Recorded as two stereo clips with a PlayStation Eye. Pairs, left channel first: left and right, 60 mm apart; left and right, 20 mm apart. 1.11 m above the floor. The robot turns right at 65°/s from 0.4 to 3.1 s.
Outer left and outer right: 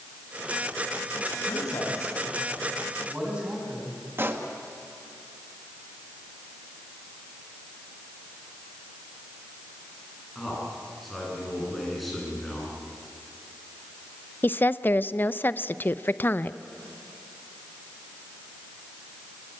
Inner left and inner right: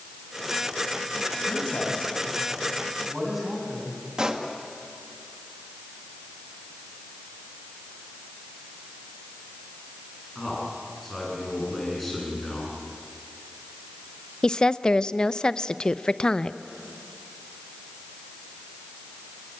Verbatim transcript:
What has happened? sighed the old lady, sitting down. He says there is no substitute for time.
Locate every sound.
1.5 s a man speaking: 90° left, 7 m; by 4.0 s 165° right, 7 m
4.2 s a pop: 35° right (ahead or behind), 1.8 m
10.3 s a man speaking: 5° left (ahead or behind), 10 m
14.4 s a woman speaking: 35° left (ahead or behind), 0.6 m